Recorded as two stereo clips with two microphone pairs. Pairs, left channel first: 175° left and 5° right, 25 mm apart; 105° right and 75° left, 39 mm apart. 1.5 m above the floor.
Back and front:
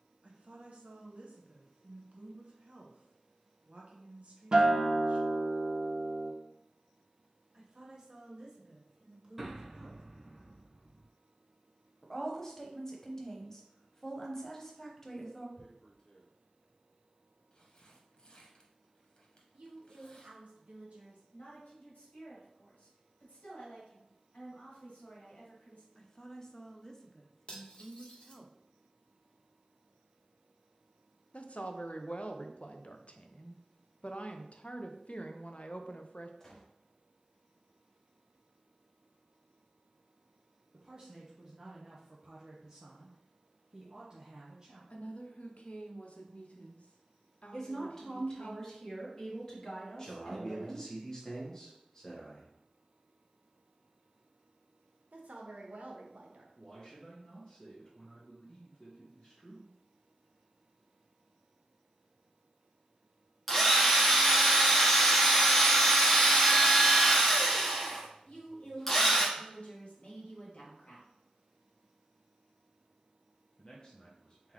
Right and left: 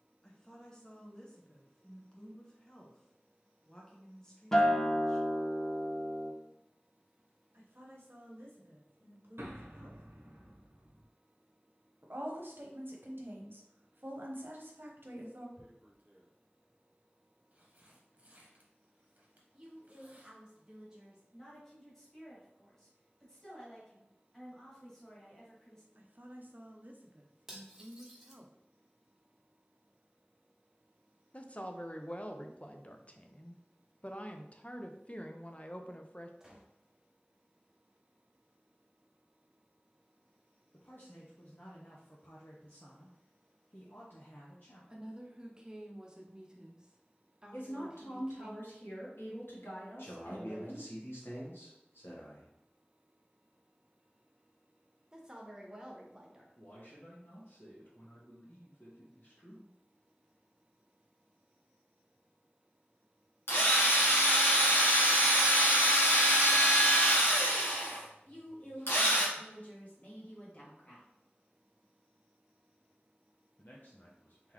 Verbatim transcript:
I thought I saw Elizabeth in the bloom of health, walking in the street. I thought I saw Elizabeth in the bloom of health. For all the statements it contains, full unsatisfactory authority. You ill-housed villagers, not a kindred spirit, of course, but still I like him, and I'm awfully sorry I ever criticized. I thought I saw Elizabeth in the bloom of health. That's all very well, replied D'Artagnan, but I am tired of fearing when I open a fresh... The parsonage was not enough for Padre Passanha. He ought to have a chapel. Another who came was Admetus. Is not Tom Towers here able to guide us? Shall I be able to see these things? Said I. That's all very well, replied D'Artagnan. Why should I not say it when I believe that it is true? You ill-housed villagers made you a Democrat. The next night was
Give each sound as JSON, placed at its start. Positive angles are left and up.
{"t": 0.2, "sound": "a woman speaking", "azimuth_deg": -35, "distance_m": 1.1}
{"t": 4.5, "sound": "a guitar", "azimuth_deg": -40, "distance_m": 0.6}
{"t": 7.5, "sound": "a woman speaking", "azimuth_deg": 50, "distance_m": 1.2}
{"t": 9.4, "sound": "an explosion", "azimuth_deg": 75, "distance_m": 0.9}
{"t": 12.0, "sound": "a woman speaking", "azimuth_deg": 105, "distance_m": 0.9}
{"t": 15.6, "sound": "tearing paper", "azimuth_deg": 125, "distance_m": 1.0}
{"t": 19.5, "sound": "a woman speaking", "azimuth_deg": 0, "distance_m": 0.8}
{"t": 21.3, "sound": "a woman speaking", "azimuth_deg": 180, "distance_m": 1.8}
{"t": 25.9, "sound": "a woman speaking", "azimuth_deg": 110, "distance_m": 0.6}
{"t": 27.5, "sound": "cutlery clinking", "azimuth_deg": 150, "distance_m": 0.9}
{"t": 31.3, "sound": "a woman speaking", "azimuth_deg": -160, "distance_m": 0.5}
{"t": 36.4, "sound": "a gunshot", "azimuth_deg": 135, "distance_m": 0.9}
{"t": 40.7, "sound": "a man speaking", "azimuth_deg": -75, "distance_m": 0.7}
{"t": 44.9, "sound": "a woman speaking", "azimuth_deg": 145, "distance_m": 0.7}
{"t": 47.5, "sound": "a woman speaking", "azimuth_deg": -115, "distance_m": 1.8}
{"t": 50.0, "sound": "a man speaking", "azimuth_deg": -120, "distance_m": 1.6}
{"t": 55.1, "sound": "a woman speaking", "azimuth_deg": 0, "distance_m": 0.9}
{"t": 56.6, "sound": "a man speaking", "azimuth_deg": -130, "distance_m": 1.5}
{"t": 63.5, "sound": "a drill", "azimuth_deg": -105, "distance_m": 1.5}
{"t": 68.3, "sound": "a woman speaking", "azimuth_deg": -155, "distance_m": 1.7}
{"t": 73.6, "sound": "a man speaking", "azimuth_deg": -135, "distance_m": 0.6}